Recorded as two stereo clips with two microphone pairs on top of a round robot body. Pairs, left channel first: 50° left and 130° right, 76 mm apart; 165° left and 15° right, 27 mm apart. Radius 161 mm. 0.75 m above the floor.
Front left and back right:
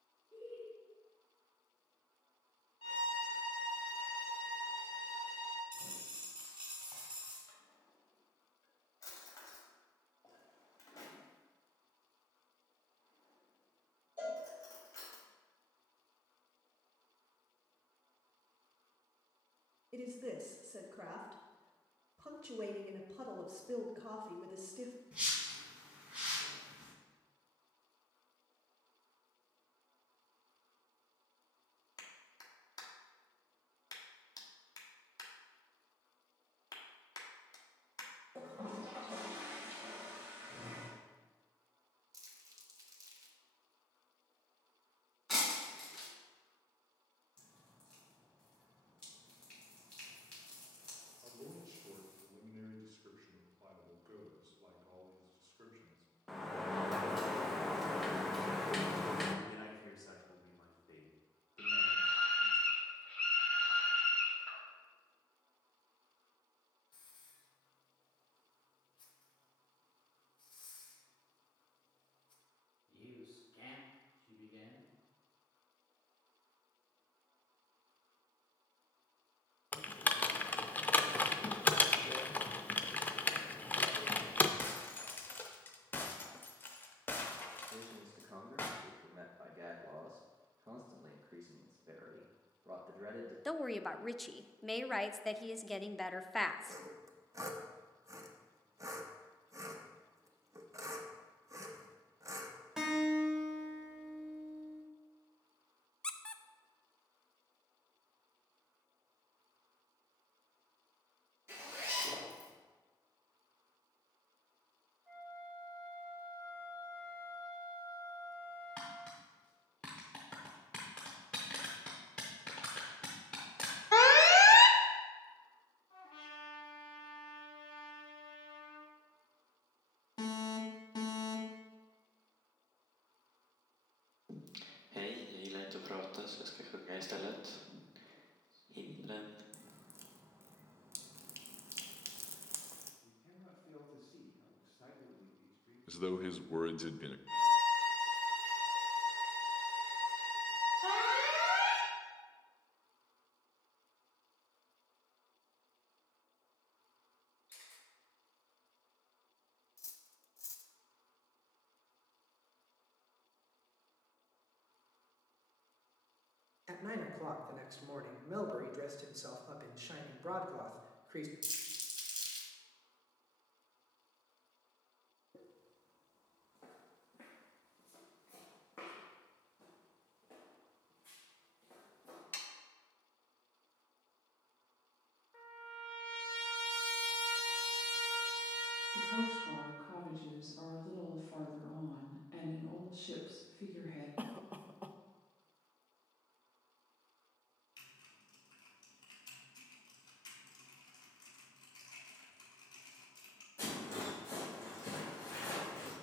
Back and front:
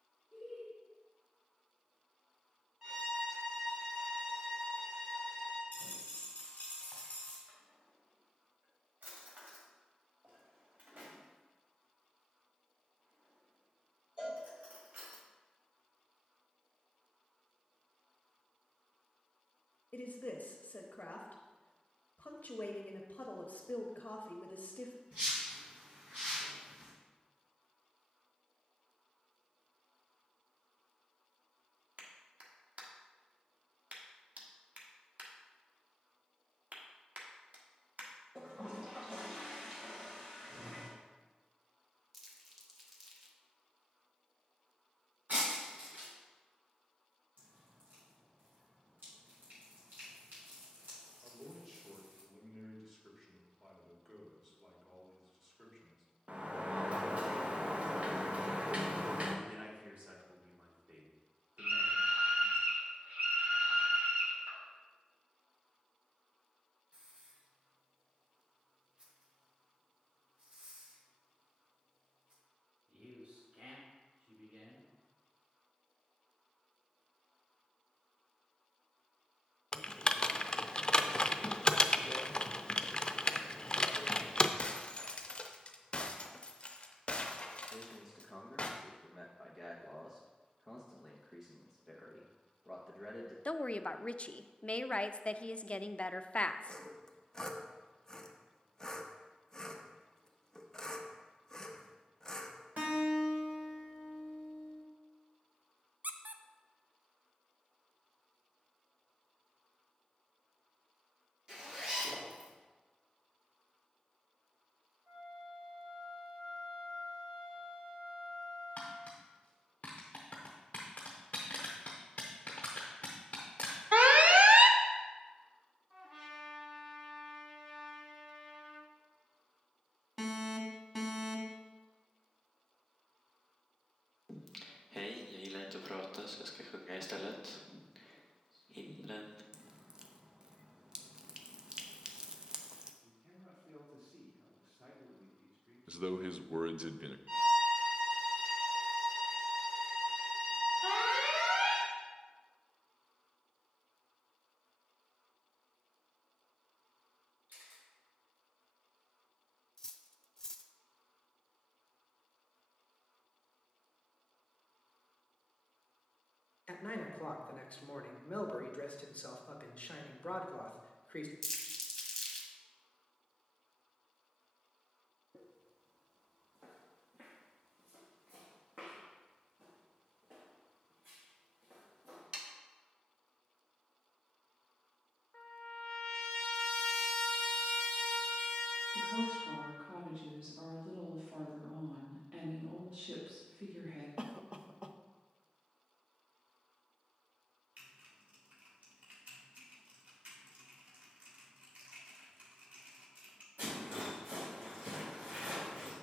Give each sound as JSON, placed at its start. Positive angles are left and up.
{"t": 0.3, "sound": "laughter", "azimuth_deg": -70, "distance_m": 2.0}
{"t": 2.8, "sound": "a violin", "azimuth_deg": 65, "distance_m": 0.6}
{"t": 5.7, "sound": "a dropped coin", "azimuth_deg": -155, "distance_m": 1.2}
{"t": 7.5, "sound": "a drawer", "azimuth_deg": 0, "distance_m": 1.8}
{"t": 14.2, "sound": "a cowbell", "azimuth_deg": -60, "distance_m": 3.5}
{"t": 19.9, "sound": "a woman speaking", "azimuth_deg": 175, "distance_m": 0.9}
{"t": 25.1, "sound": "a whoosh", "azimuth_deg": -55, "distance_m": 2.5}
{"t": 32.0, "sound": "a clap", "azimuth_deg": 20, "distance_m": 1.4}
{"t": 38.4, "sound": "a toilet flushing", "azimuth_deg": -70, "distance_m": 1.2}
{"t": 42.1, "sound": "crumpling", "azimuth_deg": -90, "distance_m": 1.5}
{"t": 45.3, "sound": "breaking glass", "azimuth_deg": -40, "distance_m": 2.5}
{"t": 47.4, "sound": "dripping", "azimuth_deg": -25, "distance_m": 3.0}
{"t": 51.2, "sound": "a man speaking", "azimuth_deg": -90, "distance_m": 1.8}
{"t": 56.3, "sound": "a sliding door", "azimuth_deg": -30, "distance_m": 1.0}
{"t": 59.5, "sound": "a man speaking", "azimuth_deg": 15, "distance_m": 2.5}
{"t": 61.6, "sound": "a scream", "azimuth_deg": -20, "distance_m": 2.0}
{"t": 66.9, "sound": "a hiss", "azimuth_deg": 45, "distance_m": 1.4}
{"t": 72.9, "sound": "a man speaking", "azimuth_deg": 30, "distance_m": 3.0}
{"t": 79.7, "sound": "typing on a keyboard", "azimuth_deg": 110, "distance_m": 0.6}
{"t": 84.6, "sound": "breaking glass", "azimuth_deg": 115, "distance_m": 0.5}
{"t": 87.7, "sound": "a man speaking", "azimuth_deg": -85, "distance_m": 1.1}
{"t": 93.5, "sound": "a woman speaking", "azimuth_deg": 130, "distance_m": 0.5}
{"t": 96.7, "sound": "sawing", "azimuth_deg": -135, "distance_m": 1.1}
{"t": 102.8, "sound": "a guitar", "azimuth_deg": -50, "distance_m": 1.3}
{"t": 106.0, "sound": "a squeak", "azimuth_deg": -20, "distance_m": 0.5}
{"t": 111.5, "sound": "a zipper", "azimuth_deg": -70, "distance_m": 2.5}
{"t": 115.1, "sound": "a flute", "azimuth_deg": -65, "distance_m": 0.9}
{"t": 118.8, "sound": "tapping", "azimuth_deg": 140, "distance_m": 0.5}
{"t": 123.9, "sound": "an alarm", "azimuth_deg": 15, "distance_m": 0.7}
{"t": 125.9, "sound": "a trumpet", "azimuth_deg": 60, "distance_m": 1.2}
{"t": 130.2, "sound": "an alarm", "azimuth_deg": 75, "distance_m": 0.9}
{"t": 134.3, "sound": "singing", "azimuth_deg": -100, "distance_m": 1.0}
{"t": 139.5, "sound": "dripping", "azimuth_deg": -70, "distance_m": 0.7}
{"t": 143.0, "sound": "a man speaking", "azimuth_deg": 15, "distance_m": 1.8}
{"t": 145.9, "sound": "a man speaking", "azimuth_deg": -10, "distance_m": 0.6}
{"t": 147.3, "sound": "a violin", "azimuth_deg": -15, "distance_m": 2.5}
{"t": 150.8, "sound": "an alarm", "azimuth_deg": -80, "distance_m": 1.6}
{"t": 157.5, "sound": "a camera shutter", "azimuth_deg": -10, "distance_m": 2.5}
{"t": 159.8, "sound": "cutlery clinking", "azimuth_deg": 95, "distance_m": 0.6}
{"t": 166.7, "sound": "a man speaking", "azimuth_deg": -165, "distance_m": 1.2}
{"t": 171.4, "sound": "crumpling", "azimuth_deg": -110, "distance_m": 1.7}
{"t": 175.3, "sound": "footsteps", "azimuth_deg": 10, "distance_m": 1.0}
{"t": 182.3, "sound": "sawing", "azimuth_deg": 10, "distance_m": 1.4}
{"t": 185.3, "sound": "a trumpet", "azimuth_deg": 155, "distance_m": 0.6}
{"t": 188.9, "sound": "a woman speaking", "azimuth_deg": 10, "distance_m": 2.0}
{"t": 194.2, "sound": "a cough", "azimuth_deg": -55, "distance_m": 0.7}
{"t": 197.8, "sound": "typing on a keyboard", "azimuth_deg": 20, "distance_m": 1.5}
{"t": 203.6, "sound": "a rattle", "azimuth_deg": -5, "distance_m": 3.0}